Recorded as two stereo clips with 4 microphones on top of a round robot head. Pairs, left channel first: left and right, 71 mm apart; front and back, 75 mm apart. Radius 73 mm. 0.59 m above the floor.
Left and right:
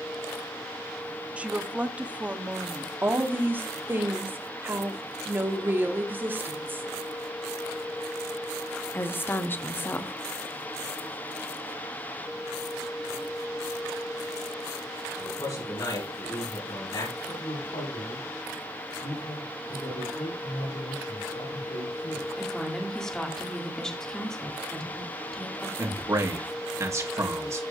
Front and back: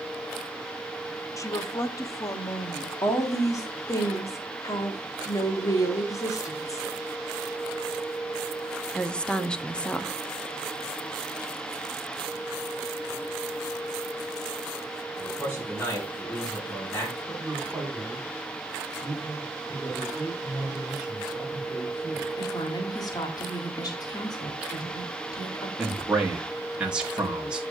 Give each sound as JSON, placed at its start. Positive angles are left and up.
{"t": 1.4, "sound": "a woman speaking", "azimuth_deg": -20, "distance_m": 0.9}
{"t": 3.0, "sound": "a woman speaking", "azimuth_deg": -35, "distance_m": 1.5}
{"t": 8.9, "sound": "a woman speaking", "azimuth_deg": 70, "distance_m": 0.9}
{"t": 15.2, "sound": "a man speaking", "azimuth_deg": 70, "distance_m": 4.5}
{"t": 17.3, "sound": "a man speaking", "azimuth_deg": 100, "distance_m": 4.5}
{"t": 22.4, "sound": "a woman speaking", "azimuth_deg": 10, "distance_m": 1.9}
{"t": 25.8, "sound": "a man speaking", "azimuth_deg": -105, "distance_m": 1.1}